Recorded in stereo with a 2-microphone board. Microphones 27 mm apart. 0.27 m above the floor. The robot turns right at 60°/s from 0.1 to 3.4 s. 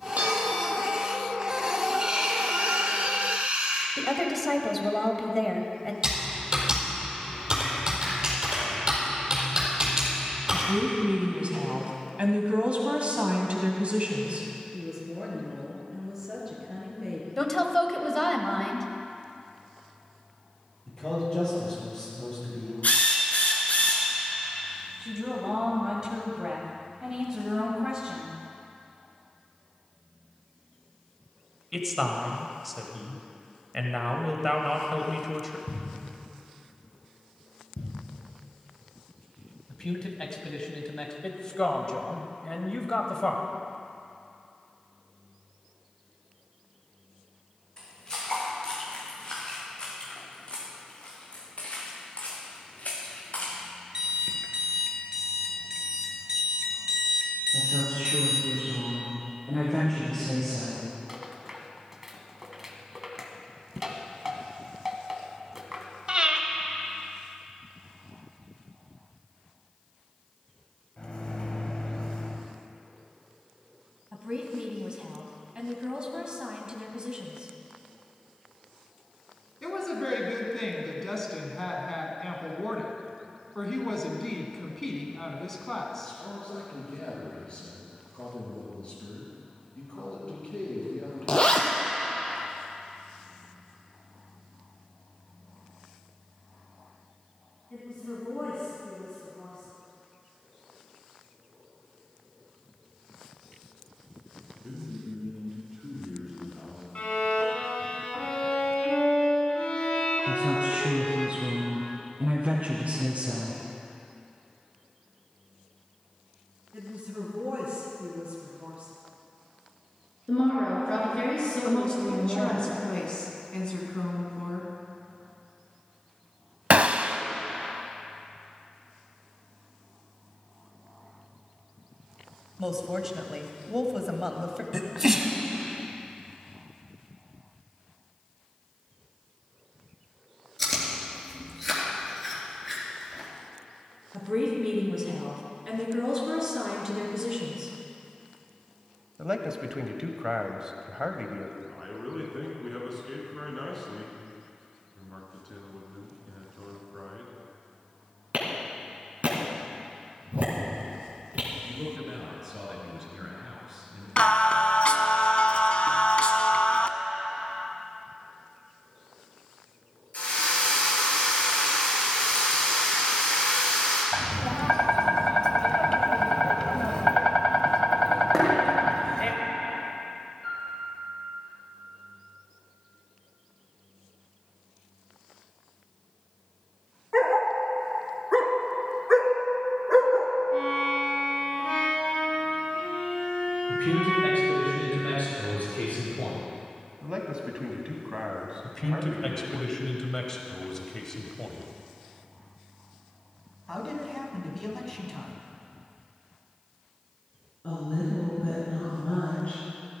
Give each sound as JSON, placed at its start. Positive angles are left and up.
{"t": 0.2, "sound": "a bell", "azimuth_deg": -120, "distance_m": 3.0}
{"t": 1.9, "sound": "cutlery clinking", "azimuth_deg": -155, "distance_m": 1.8}
{"t": 4.0, "sound": "a woman speaking", "side_deg": 0, "distance_m": 1.3}
{"t": 6.0, "sound": "typing on a keyboard", "side_deg": -25, "distance_m": 4.5}
{"t": 10.5, "sound": "a woman speaking", "side_deg": -45, "distance_m": 1.9}
{"t": 14.7, "sound": "a woman speaking", "side_deg": -10, "distance_m": 4.5}
{"t": 17.4, "sound": "a woman speaking", "side_deg": 10, "distance_m": 1.2}
{"t": 20.9, "sound": "a man speaking", "side_deg": 25, "distance_m": 6.5}
{"t": 22.8, "sound": "a drill", "side_deg": 65, "distance_m": 3.0}
{"t": 25.0, "sound": "a woman speaking", "side_deg": -25, "distance_m": 1.7}
{"t": 31.7, "sound": "a man speaking", "side_deg": 0, "distance_m": 1.4}
{"t": 35.7, "sound": "a thud", "side_deg": 80, "distance_m": 6.5}
{"t": 39.7, "sound": "a man speaking", "side_deg": 25, "distance_m": 1.7}
{"t": 41.2, "sound": "a man speaking", "side_deg": 30, "distance_m": 1.3}
{"t": 47.8, "sound": "footsteps", "side_deg": 30, "distance_m": 5.5}
{"t": 53.9, "sound": "an alarm clock", "side_deg": -30, "distance_m": 1.8}
{"t": 57.5, "sound": "a woman speaking", "side_deg": 15, "distance_m": 5.5}
{"t": 61.1, "sound": "a rattle", "side_deg": -15, "distance_m": 1.5}
{"t": 66.1, "sound": "breathing", "side_deg": -35, "distance_m": 1.3}
{"t": 71.0, "sound": "a microwave", "side_deg": 35, "distance_m": 1.5}
{"t": 74.1, "sound": "a woman speaking", "side_deg": -30, "distance_m": 1.7}
{"t": 79.6, "sound": "a woman speaking", "side_deg": 15, "distance_m": 2.0}
{"t": 86.0, "sound": "a man speaking", "side_deg": 45, "distance_m": 5.5}
{"t": 91.3, "sound": "a zipper", "side_deg": 40, "distance_m": 1.5}
{"t": 97.7, "sound": "a woman speaking", "side_deg": 40, "distance_m": 2.5}
{"t": 104.6, "sound": "a man speaking", "side_deg": -10, "distance_m": 6.0}
{"t": 107.0, "sound": "a violin", "side_deg": 50, "distance_m": 1.5}
{"t": 110.3, "sound": "a woman speaking", "side_deg": -50, "distance_m": 2.0}
{"t": 116.7, "sound": "a woman speaking", "side_deg": -65, "distance_m": 3.0}
{"t": 120.3, "sound": "a woman speaking", "side_deg": 40, "distance_m": 3.5}
{"t": 121.6, "sound": "a woman speaking", "side_deg": 35, "distance_m": 3.0}
{"t": 126.7, "sound": "a gunshot", "side_deg": -55, "distance_m": 0.5}
{"t": 132.6, "sound": "a woman speaking", "side_deg": -15, "distance_m": 1.3}
{"t": 134.7, "sound": "a sneeze", "side_deg": -15, "distance_m": 1.8}
{"t": 140.6, "sound": "chewing", "side_deg": 5, "distance_m": 3.5}
{"t": 144.1, "sound": "a woman speaking", "side_deg": -15, "distance_m": 3.5}
{"t": 149.2, "sound": "a man speaking", "side_deg": -20, "distance_m": 1.0}
{"t": 151.7, "sound": "a man speaking", "side_deg": 10, "distance_m": 3.0}
{"t": 158.3, "sound": "a clap", "side_deg": -60, "distance_m": 2.5}
{"t": 161.7, "sound": "a man speaking", "side_deg": -10, "distance_m": 4.0}
{"t": 164.2, "sound": "singing", "side_deg": 50, "distance_m": 0.5}
{"t": 170.1, "sound": "a drill", "side_deg": 70, "distance_m": 5.5}
{"t": 174.1, "sound": "tapping", "side_deg": 35, "distance_m": 1.0}
{"t": 178.3, "sound": "a dropped coin", "side_deg": 5, "distance_m": 3.0}
{"t": 180.4, "sound": "a piano", "side_deg": 20, "distance_m": 5.0}
{"t": 187.1, "sound": "a dog barking", "side_deg": -10, "distance_m": 1.3}
{"t": 190.5, "sound": "a violin", "side_deg": 60, "distance_m": 4.0}
{"t": 193.7, "sound": "a man speaking", "side_deg": 75, "distance_m": 5.5}
{"t": 197.0, "sound": "a man speaking", "side_deg": -40, "distance_m": 2.0}
{"t": 198.6, "sound": "a man speaking", "side_deg": 20, "distance_m": 1.4}
{"t": 203.7, "sound": "a man speaking", "side_deg": 15, "distance_m": 2.0}
{"t": 207.6, "sound": "a woman speaking", "side_deg": 55, "distance_m": 4.5}